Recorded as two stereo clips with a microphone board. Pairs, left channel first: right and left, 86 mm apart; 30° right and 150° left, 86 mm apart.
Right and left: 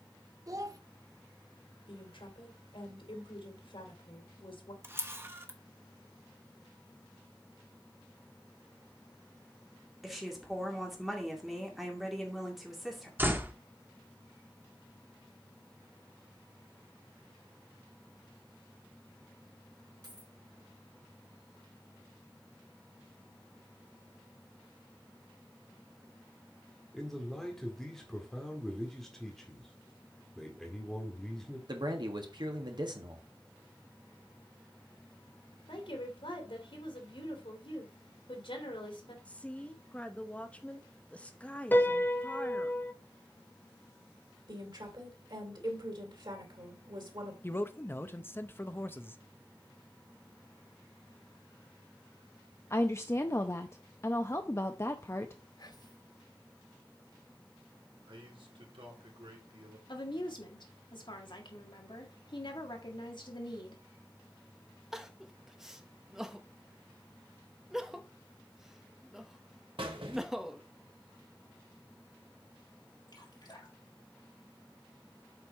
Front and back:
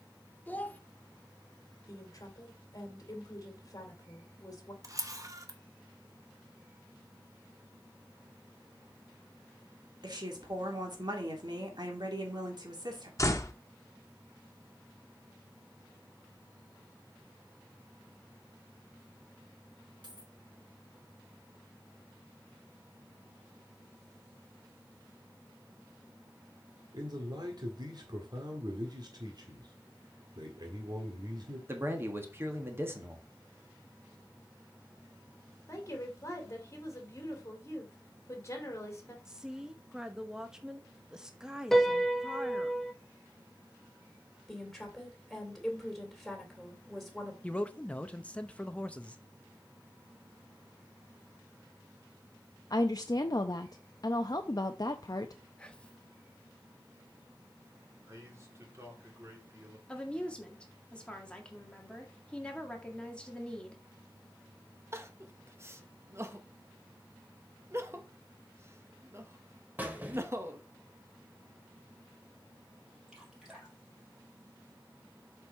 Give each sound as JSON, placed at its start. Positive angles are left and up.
{"t": 0.5, "sound": "a child speaking", "azimuth_deg": 40, "distance_m": 1.0}
{"t": 1.9, "sound": "a woman speaking", "azimuth_deg": -75, "distance_m": 2.0}
{"t": 4.8, "sound": "a camera shutter", "azimuth_deg": 135, "distance_m": 1.0}
{"t": 10.0, "sound": "a woman speaking", "azimuth_deg": 180, "distance_m": 2.5}
{"t": 13.2, "sound": "a door slam", "azimuth_deg": 20, "distance_m": 0.9}
{"t": 20.0, "sound": "a dropped coin", "azimuth_deg": 125, "distance_m": 3.0}
{"t": 26.9, "sound": "a man speaking", "azimuth_deg": -175, "distance_m": 1.7}
{"t": 31.7, "sound": "a man speaking", "azimuth_deg": 95, "distance_m": 1.6}
{"t": 35.7, "sound": "a woman speaking", "azimuth_deg": -85, "distance_m": 3.0}
{"t": 39.2, "sound": "a woman speaking", "azimuth_deg": -140, "distance_m": 0.8}
{"t": 41.7, "sound": "a piano", "azimuth_deg": -115, "distance_m": 0.7}
{"t": 44.5, "sound": "a woman speaking", "azimuth_deg": 55, "distance_m": 2.5}
{"t": 47.4, "sound": "a man speaking", "azimuth_deg": -85, "distance_m": 0.5}
{"t": 52.7, "sound": "a woman speaking", "azimuth_deg": -45, "distance_m": 0.5}
{"t": 55.6, "sound": "whispering", "azimuth_deg": -105, "distance_m": 1.0}
{"t": 58.1, "sound": "a man speaking", "azimuth_deg": 95, "distance_m": 2.5}
{"t": 59.9, "sound": "a woman speaking", "azimuth_deg": -110, "distance_m": 1.8}
{"t": 64.9, "sound": "crying", "azimuth_deg": 170, "distance_m": 0.8}
{"t": 69.8, "sound": "a squeak", "azimuth_deg": 80, "distance_m": 1.5}
{"t": 73.1, "sound": "dripping", "azimuth_deg": -130, "distance_m": 4.5}